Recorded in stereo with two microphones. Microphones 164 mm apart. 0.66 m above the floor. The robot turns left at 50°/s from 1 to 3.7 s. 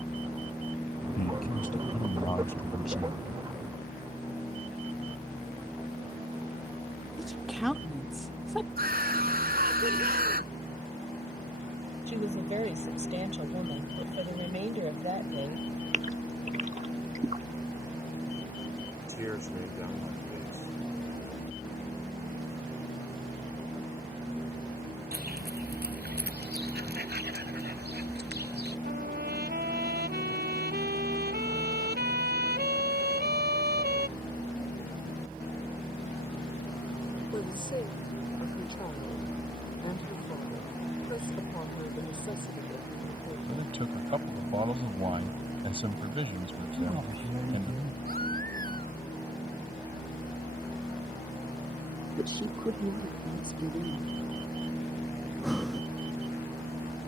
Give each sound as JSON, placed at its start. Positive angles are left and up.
{"t": 1.2, "sound": "a man speaking", "azimuth_deg": 80}
{"t": 7.2, "sound": "a woman speaking", "side_deg": 0}
{"t": 8.8, "sound": "a scream", "side_deg": -70}
{"t": 12.1, "sound": "a woman speaking", "side_deg": -45}
{"t": 15.9, "sound": "a gasp", "side_deg": -50}
{"t": 19.0, "sound": "a man speaking", "side_deg": -20}
{"t": 25.1, "sound": "footsteps", "side_deg": -65}
{"t": 28.8, "sound": "a trumpet", "side_deg": -85}
{"t": 37.3, "sound": "a woman speaking", "side_deg": 30}
{"t": 43.5, "sound": "a man speaking", "side_deg": -35}
{"t": 46.7, "sound": "a man speaking", "side_deg": -35}
{"t": 48.0, "sound": "a baby crying", "side_deg": -65}
{"t": 52.2, "sound": "a woman speaking", "side_deg": -25}
{"t": 55.2, "sound": "breathing", "side_deg": 0}